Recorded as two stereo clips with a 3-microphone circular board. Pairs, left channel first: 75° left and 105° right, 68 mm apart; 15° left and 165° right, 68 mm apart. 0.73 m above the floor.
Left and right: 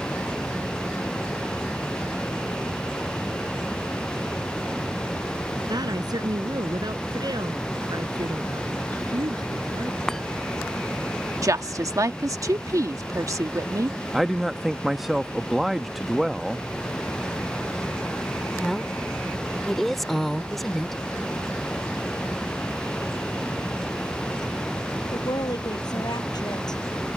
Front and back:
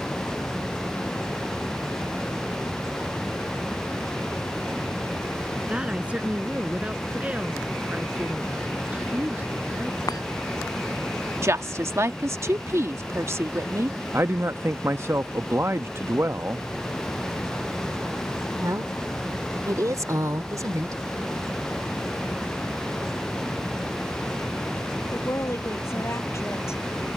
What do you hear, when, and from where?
5.7 s a woman speaking: 90° right; by 10.0 s 100° right
10.1 s a chime: 10° right
11.4 s a woman speaking: 125° right
14.1 s a man speaking: 170° left
18.6 s a woman speaking: 160° left
25.1 s a woman speaking: 65° left